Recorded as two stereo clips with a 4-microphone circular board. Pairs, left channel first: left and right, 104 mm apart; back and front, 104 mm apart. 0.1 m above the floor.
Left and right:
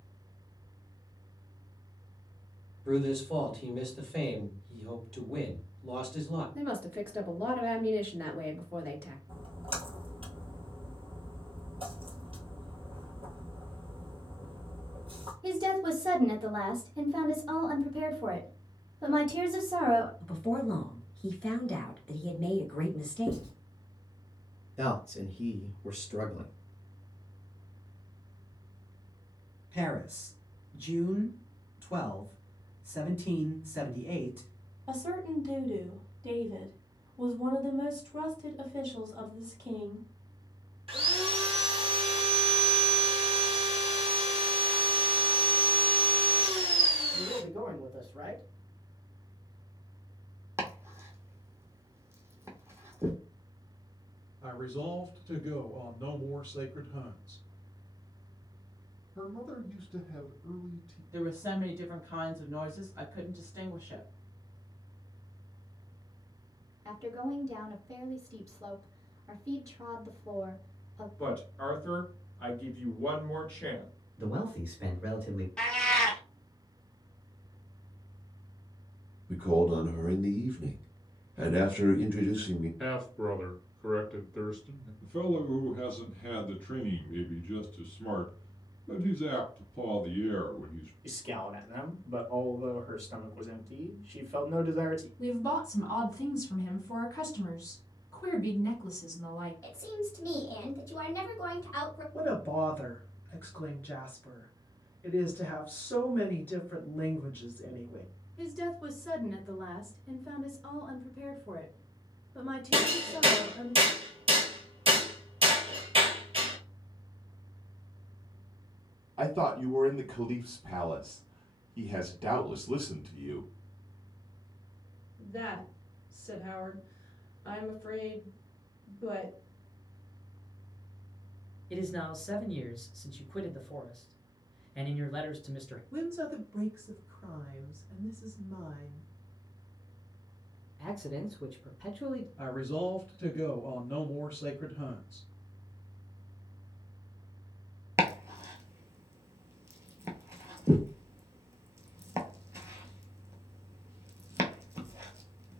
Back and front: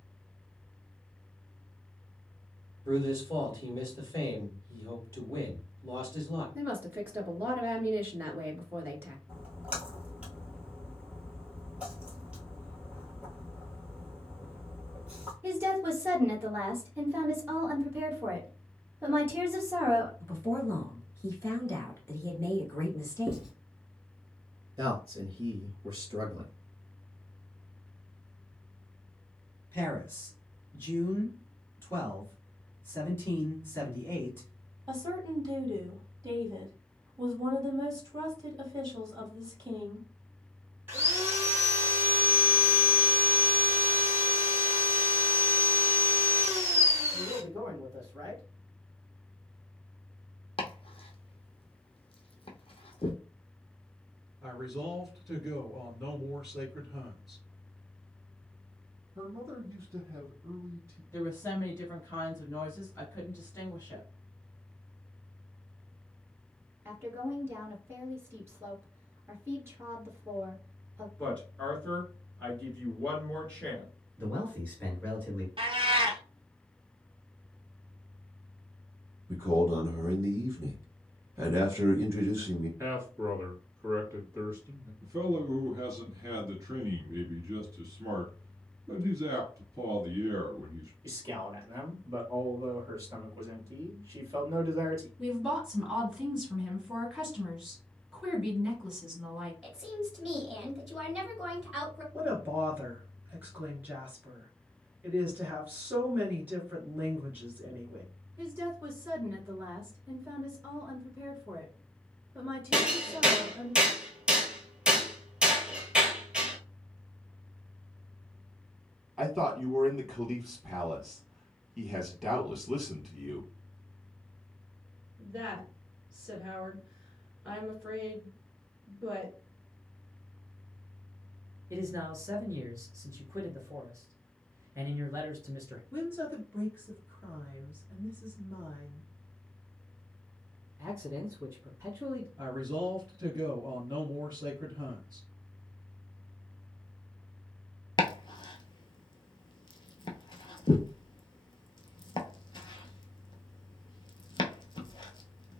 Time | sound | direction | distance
2.9 | a man speaking | 175° left | 1.5 m
6.5 | a woman speaking | 45° right | 1.3 m
9.3 | a splash | 75° right | 1.1 m
15.4 | a woman speaking | 60° right | 1.9 m
20.2 | a woman speaking | 160° left | 1.1 m
23.3 | writing | 80° right | 1.2 m
24.8 | a man speaking | 30° right | 1.5 m
29.7 | a man speaking | 140° right | 1.8 m
34.9 | a woman speaking | 45° right | 2 m
40.9 | sawing | 70° right | 1.4 m
47.1 | a man speaking | 45° right | 2 m
50.6 | chopping | 155° right | 0.8 m
54.4 | a man speaking | 90° right | 1.5 m
59.1 | a man speaking | straight ahead | 1.9 m
61.1 | a woman speaking | 135° right | 1.4 m
66.8 | a woman speaking | 55° right | 1.4 m
71.2 | a woman speaking | 130° left | 1.3 m
74.2 | a man speaking | 135° right | 1.6 m
75.6 | a cat meowing | 10° left | 0.6 m
79.3 | a man speaking | 30° right | 1.6 m
82.8 | a man speaking | 5° right | 1.6 m
85.0 | a man speaking | 25° left | 1.6 m
91.0 | a man speaking | 40° right | 2 m
95.2 | a woman speaking | 80° left | 1.9 m
99.6 | a woman speaking | 80° left | 1.7 m
102.1 | a woman speaking | 45° left | 1.3 m
108.4 | a woman speaking | straight ahead | 1.3 m
112.7 | hammering | 80° right | 0.7 m
119.2 | a man speaking | 90° right | 1.9 m
125.2 | a woman speaking | 65° left | 1.4 m
131.7 | a man speaking | 5° left | 1.2 m
135.9 | a woman speaking | 135° right | 1.5 m
140.8 | a man speaking | straight ahead | 1.6 m
142.4 | a man speaking | 30° left | 1.2 m
148.0 | chopping | 150° right | 0.5 m